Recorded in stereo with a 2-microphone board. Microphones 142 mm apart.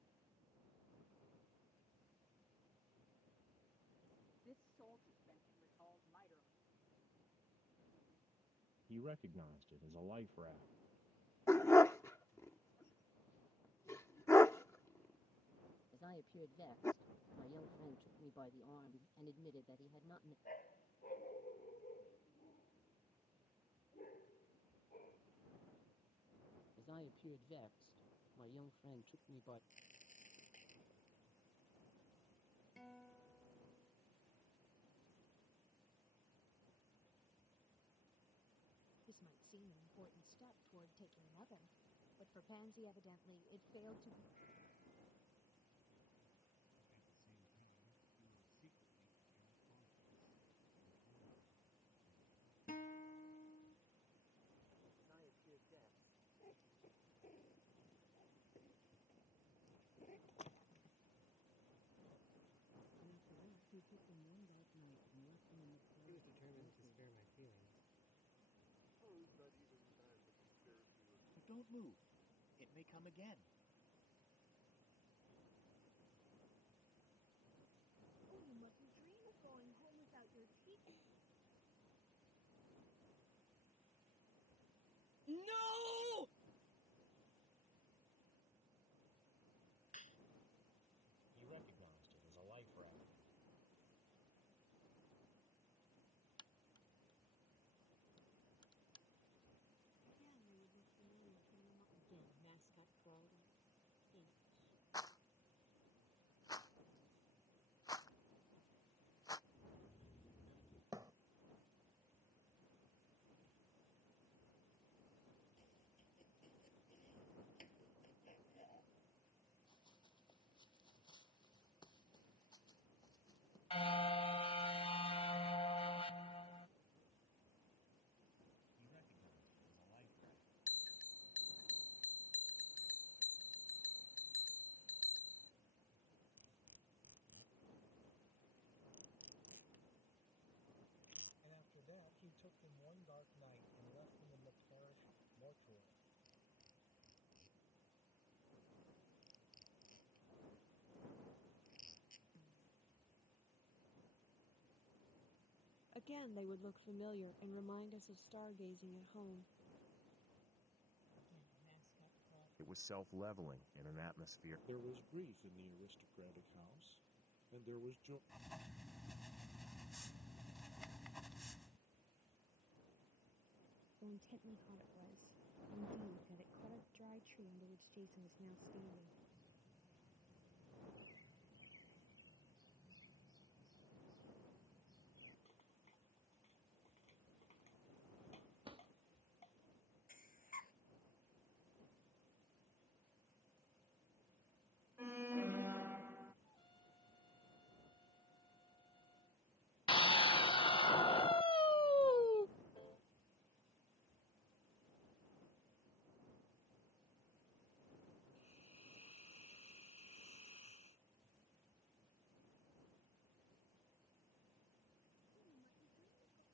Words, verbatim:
This sole suspension was called miter. He recognized it as a life raft. As I appeared vexed, my young friend took me by the arm and admitted that he had not... As I appeared vexed, my young friend took me by... This might seem an important step toward taking another, but for Pansy, evidently, it failed to... At the same time, he was secretly as I appeared vexed. He was determined to spare my feelings. Oh, not even then the conspiracy was... But don't move. It may come again. Oh, you mustn't dream of going home without your teeth. No! He recognized it as a life raft. Mascot crawled in. That he took him one dark night and left him in the parish mortuary. Again, they would look familiar and remind us of stargazing at home. It was self-leveling in an atmosphere. There was grief in the aristocratic house, and there was joy. So intently hot it was, indeed, that it caught a dry tree under which Jason was now standing.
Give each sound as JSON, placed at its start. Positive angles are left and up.
{"t": 4.5, "sound": "a woman speaking", "side_deg": 5}
{"t": 8.9, "sound": "a man speaking", "side_deg": -50}
{"t": 11.5, "sound": "a dog barking", "side_deg": 20}
{"t": 15.9, "sound": "a woman speaking", "side_deg": 30}
{"t": 20.4, "sound": "a dog barking", "side_deg": 85}
{"t": 26.8, "sound": "a woman speaking", "side_deg": 35}
{"t": 29.7, "sound": "a crack", "side_deg": 65}
{"t": 32.8, "sound": "a guitar", "side_deg": 5}
{"t": 39.1, "sound": "a woman speaking", "side_deg": 35}
{"t": 44.3, "sound": "a cat meowing", "side_deg": 80}
{"t": 46.9, "sound": "a man speaking", "side_deg": 75}
{"t": 52.7, "sound": "a guitar", "side_deg": 80}
{"t": 55.0, "sound": "a woman speaking", "side_deg": -20}
{"t": 56.4, "sound": "a cat meowing", "side_deg": 65}
{"t": 60.3, "sound": "a splash", "side_deg": 55}
{"t": 63.0, "sound": "a man speaking", "side_deg": 60}
{"t": 66.1, "sound": "a man speaking", "side_deg": 80}
{"t": 68.8, "sound": "a man speaking", "side_deg": -10}
{"t": 71.4, "sound": "a man speaking", "side_deg": 60}
{"t": 78.3, "sound": "a woman speaking", "side_deg": -70}
{"t": 80.9, "sound": "a snare drum", "side_deg": 45}
{"t": 85.3, "sound": "a shout", "side_deg": -50}
{"t": 89.9, "sound": "a clap", "side_deg": 65}
{"t": 91.3, "sound": "a man speaking", "side_deg": -50}
{"t": 96.4, "sound": "a crack", "side_deg": 35}
{"t": 100.0, "sound": "a woman speaking", "side_deg": 50}
{"t": 102.0, "sound": "a woman speaking", "side_deg": 50}
{"t": 104.9, "sound": "a rattle", "side_deg": 25}
{"t": 109.5, "sound": "a sliding door", "side_deg": 45}
{"t": 110.9, "sound": "a thud", "side_deg": -25}
{"t": 115.6, "sound": "chopping", "side_deg": 70}
{"t": 119.7, "sound": "running footsteps", "side_deg": 35}
{"t": 123.7, "sound": "a car horn", "side_deg": 45}
{"t": 128.8, "sound": "a man speaking", "side_deg": 75}
{"t": 130.7, "sound": "a bell", "side_deg": 70}
{"t": 136.4, "sound": "cutlery clinking", "side_deg": -10}
{"t": 141.4, "sound": "a man speaking", "side_deg": 55}
{"t": 146.2, "sound": "cutlery clinking", "side_deg": 75}
{"t": 152.3, "sound": "a snare drum", "side_deg": 75}
{"t": 155.9, "sound": "a woman speaking", "side_deg": 45}
{"t": 161.2, "sound": "a woman speaking", "side_deg": 60}
{"t": 162.6, "sound": "a man speaking", "side_deg": -25}
{"t": 164.7, "sound": "a man speaking", "side_deg": -50}
{"t": 168.3, "sound": "writing", "side_deg": -5}
{"t": 174.0, "sound": "a woman speaking", "side_deg": -65}
{"t": 179.3, "sound": "a bird", "side_deg": 25}
{"t": 185.4, "sound": "a rattle", "side_deg": 50}
{"t": 188.7, "sound": "a drawer", "side_deg": -35}
{"t": 190.1, "sound": "breathing", "side_deg": 75}
{"t": 195.0, "sound": "an alarm", "side_deg": -15}
{"t": 196.4, "sound": "a trumpet", "side_deg": 30}
{"t": 199.9, "sound": "a scream", "side_deg": 35}
{"t": 202.8, "sound": "a piano", "side_deg": 40}
{"t": 208.3, "sound": "a hiss", "side_deg": 45}
{"t": 215.3, "sound": "a woman speaking", "side_deg": 80}